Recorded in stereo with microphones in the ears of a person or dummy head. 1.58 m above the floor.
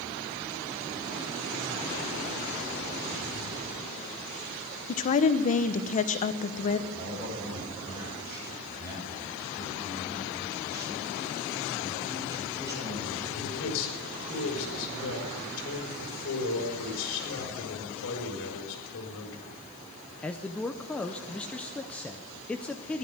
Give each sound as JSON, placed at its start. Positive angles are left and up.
{"t": 4.9, "sound": "a woman speaking", "side_deg": 40, "distance_m": 0.9}
{"t": 6.9, "sound": "a man speaking", "side_deg": -15, "distance_m": 8.5}
{"t": 13.3, "sound": "a man speaking", "side_deg": 70, "distance_m": 4.5}
{"t": 20.2, "sound": "a man speaking", "side_deg": 5, "distance_m": 0.5}